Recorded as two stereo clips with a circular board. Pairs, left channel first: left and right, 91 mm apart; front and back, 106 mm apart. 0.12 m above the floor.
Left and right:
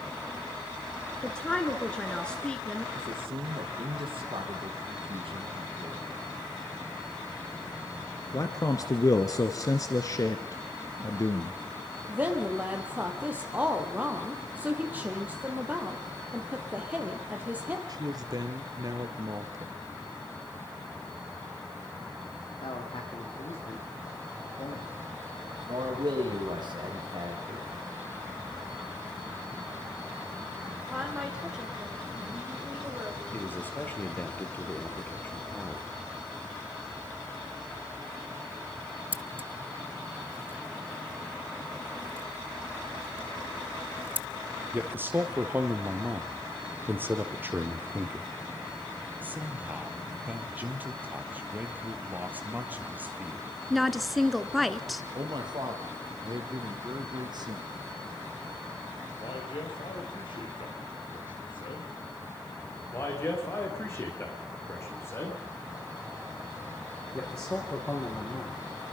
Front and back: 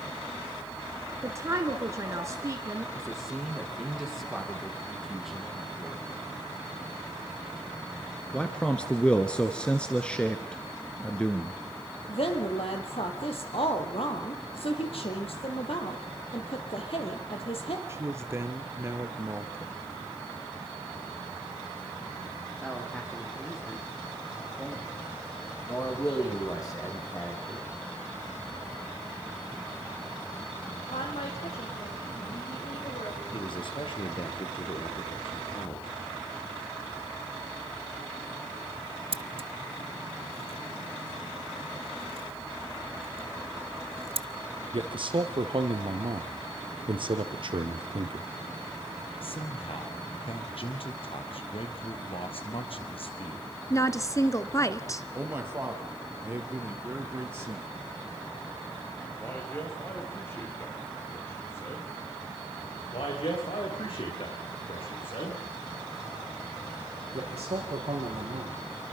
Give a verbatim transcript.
The time of which I now speak is a scene of indescribable confusion and glory. Why prompts the will so senseless shaped a doom? Then the lad thought this all wrong, so he changed them about and put the hay at his head. He is then now at Malta. How happy is he? Nor will you, I said, quietly. Upon my touching him, immediately the world. He was especially adapted to the application of power. Yet the sulphur hung in my mouth when set up a train of thinking. Somehow, that gentle touch Redcoat lost much of his fear. Not a single bite. Oh, my father, they have been in very great sin. Why, yes, I appreciate that, Gresham said. Why, yes, I appreciate that, Gresham said. Yet the sulphur hung in my mouth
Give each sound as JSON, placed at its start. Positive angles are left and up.
{"t": 1.1, "sound": "a woman speaking", "azimuth_deg": 160, "distance_m": 1.9}
{"t": 3.0, "sound": "a man speaking", "azimuth_deg": -90, "distance_m": 5.0}
{"t": 8.3, "sound": "a man speaking", "azimuth_deg": 75, "distance_m": 1.3}
{"t": 12.1, "sound": "a woman speaking", "azimuth_deg": -20, "distance_m": 4.0}
{"t": 17.9, "sound": "a man speaking", "azimuth_deg": -120, "distance_m": 2.0}
{"t": 22.5, "sound": "a man speaking", "azimuth_deg": 85, "distance_m": 6.5}
{"t": 25.7, "sound": "a man speaking", "azimuth_deg": -55, "distance_m": 6.5}
{"t": 30.8, "sound": "a woman speaking", "azimuth_deg": -10, "distance_m": 6.0}
{"t": 33.3, "sound": "a man speaking", "azimuth_deg": 25, "distance_m": 3.0}
{"t": 39.1, "sound": "scissors", "azimuth_deg": -160, "distance_m": 0.6}
{"t": 44.7, "sound": "a man speaking", "azimuth_deg": -155, "distance_m": 2.5}
{"t": 49.2, "sound": "a man speaking", "azimuth_deg": -20, "distance_m": 3.0}
{"t": 53.7, "sound": "a woman speaking", "azimuth_deg": 0, "distance_m": 1.1}
{"t": 55.1, "sound": "a man speaking", "azimuth_deg": -115, "distance_m": 3.0}
{"t": 59.2, "sound": "a man speaking", "azimuth_deg": 65, "distance_m": 6.5}
{"t": 62.9, "sound": "a man speaking", "azimuth_deg": 30, "distance_m": 7.5}
{"t": 67.1, "sound": "a man speaking", "azimuth_deg": 150, "distance_m": 6.0}